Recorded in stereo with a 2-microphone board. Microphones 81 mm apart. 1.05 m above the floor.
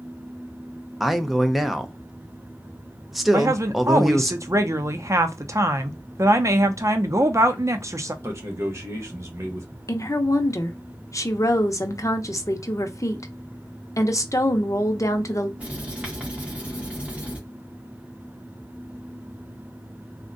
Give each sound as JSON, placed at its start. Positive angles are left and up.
{"t": 1.0, "sound": "a man speaking", "side_deg": 0, "distance_m": 0.5}
{"t": 3.3, "sound": "a woman speaking", "side_deg": -40, "distance_m": 0.5}
{"t": 8.2, "sound": "a man speaking", "side_deg": -35, "distance_m": 1.0}
{"t": 9.9, "sound": "a woman speaking", "side_deg": 40, "distance_m": 0.6}
{"t": 15.6, "sound": "writing", "side_deg": -15, "distance_m": 1.4}